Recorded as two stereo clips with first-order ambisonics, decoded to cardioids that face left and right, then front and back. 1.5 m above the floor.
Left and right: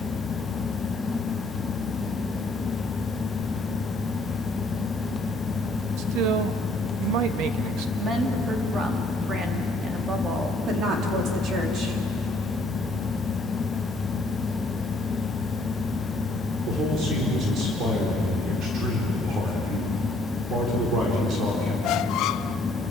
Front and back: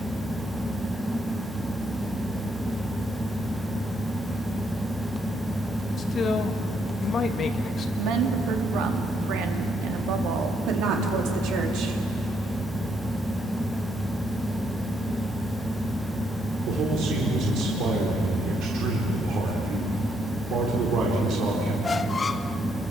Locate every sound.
6.0 s a man speaking: 65° right, 1.5 m
8.0 s a woman speaking: 150° right, 2.5 m
10.7 s a woman speaking: 140° right, 4 m
16.7 s a man speaking: 140° right, 4 m
21.8 s a squeak: 70° left, 0.6 m